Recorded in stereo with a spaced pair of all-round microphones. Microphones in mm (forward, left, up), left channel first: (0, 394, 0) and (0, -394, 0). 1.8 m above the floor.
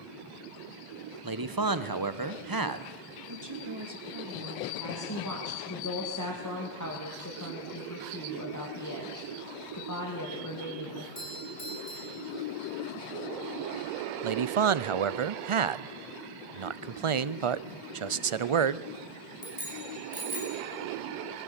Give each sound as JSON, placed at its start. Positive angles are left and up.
{"t": 1.2, "sound": "a man speaking", "side_deg": -30, "distance_m": 1.1}
{"t": 3.3, "sound": "a woman speaking", "side_deg": -30, "distance_m": 2.5}
{"t": 4.8, "sound": "a woman speaking", "side_deg": 25, "distance_m": 2.5}
{"t": 11.2, "sound": "a doorbell", "side_deg": 35, "distance_m": 4.5}
{"t": 14.2, "sound": "a man speaking", "side_deg": -45, "distance_m": 0.6}
{"t": 19.4, "sound": "a bicycle bell", "side_deg": 25, "distance_m": 4.0}